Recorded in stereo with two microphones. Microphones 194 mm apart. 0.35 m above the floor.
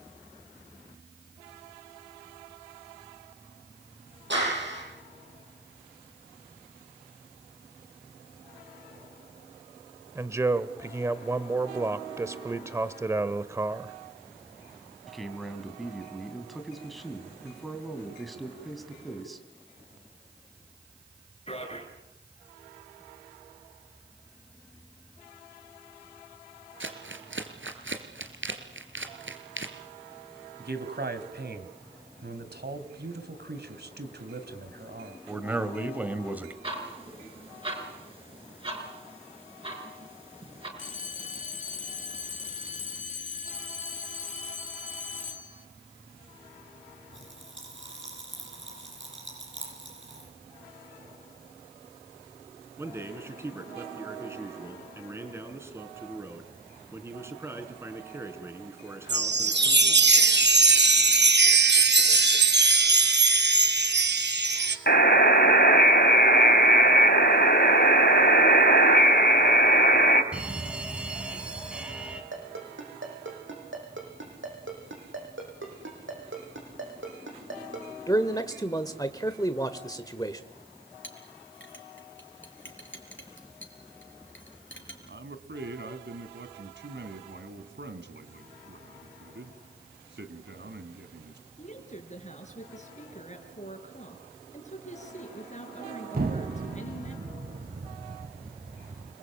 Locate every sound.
4.3 s a clap: 70° right (ahead or behind), 9 m
10.2 s a man speaking: 15° right (ahead or behind), 1.0 m
15.1 s a man speaking: centre (ahead or behind), 3 m
21.5 s a man speaking: 30° left (ahead or behind), 6.5 m
26.8 s crumpling: 85° right, 3 m
30.6 s a man speaking: 60° right (ahead or behind), 2.5 m
35.3 s a man speaking: 10° right (ahead or behind), 2 m
36.6 s ticking: 30° right (ahead or behind), 5.5 m
40.8 s a bell: 35° left (ahead or behind), 1.2 m
47.1 s a pop: 75° right (ahead or behind), 10 m
52.8 s a man speaking: 15° right (ahead or behind), 4 m
59.1 s a chime: 65° right (ahead or behind), 2 m
64.9 s a buzzer: 60° left (ahead or behind), 2.5 m
70.3 s an alarm: 5° right (ahead or behind), 3.5 m
72.3 s a ringtone: 85° right, 7 m
78.1 s a man speaking: 20° left (ahead or behind), 1.2 m
81.0 s a clink: 80° left, 4.5 m
85.1 s a man speaking: 70° right (ahead or behind), 2.5 m
91.6 s a woman speaking: 40° left (ahead or behind), 5 m
96.1 s an explosion: 50° right (ahead or behind), 0.9 m